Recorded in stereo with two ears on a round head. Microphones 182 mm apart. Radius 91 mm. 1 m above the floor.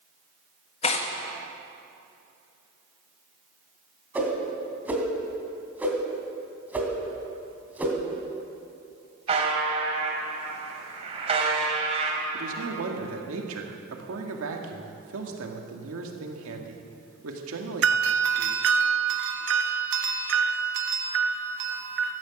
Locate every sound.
0.8 s tearing paper: 30° left (ahead or behind), 1.4 m
4.2 s a whoosh: 10° right (ahead or behind), 3 m
9.3 s a buzzer: 30° right (ahead or behind), 3 m
12.3 s a man speaking: 80° right, 2 m
17.8 s a doorbell: 60° right (ahead or behind), 1.5 m